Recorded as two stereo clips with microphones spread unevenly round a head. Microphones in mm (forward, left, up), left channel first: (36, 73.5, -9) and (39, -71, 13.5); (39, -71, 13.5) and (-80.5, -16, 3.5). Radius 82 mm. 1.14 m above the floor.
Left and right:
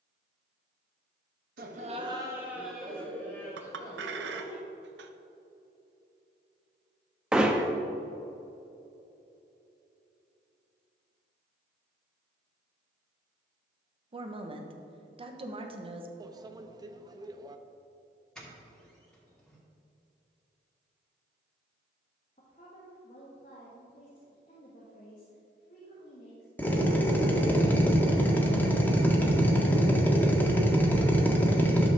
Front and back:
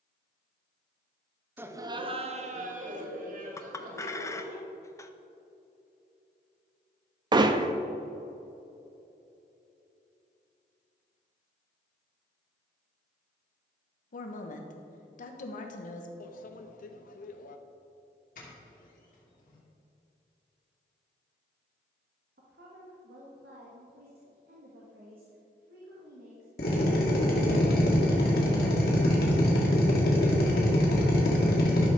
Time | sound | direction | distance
1.6 | laughter | 130° right | 0.9 m
3.6 | a clink | 95° right | 0.6 m
7.3 | hammering | 160° right | 0.5 m
14.1 | a woman speaking | 35° right | 1.1 m
16.2 | a microwave | 30° right | 0.6 m
18.4 | a doorbell | 10° left | 2.5 m
22.4 | a woman speaking | 140° left | 1.6 m
26.6 | a drill | 10° left | 1.6 m